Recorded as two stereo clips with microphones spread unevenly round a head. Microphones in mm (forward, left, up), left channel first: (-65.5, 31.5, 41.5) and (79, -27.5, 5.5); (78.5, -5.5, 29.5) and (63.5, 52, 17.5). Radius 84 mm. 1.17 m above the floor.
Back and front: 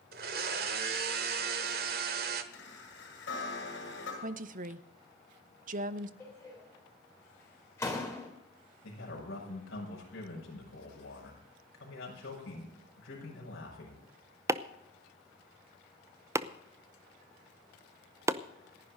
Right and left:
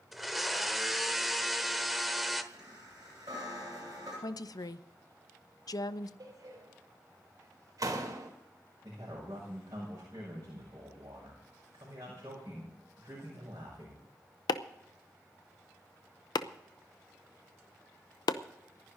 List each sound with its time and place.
0.1 s a blender: 5° left, 1.1 m
2.5 s a chime: 165° left, 8.5 m
4.2 s a woman speaking: 60° right, 0.8 m
6.2 s a door slam: 85° left, 3 m
8.8 s a man speaking: 165° left, 6 m
14.5 s chopping: 90° right, 0.6 m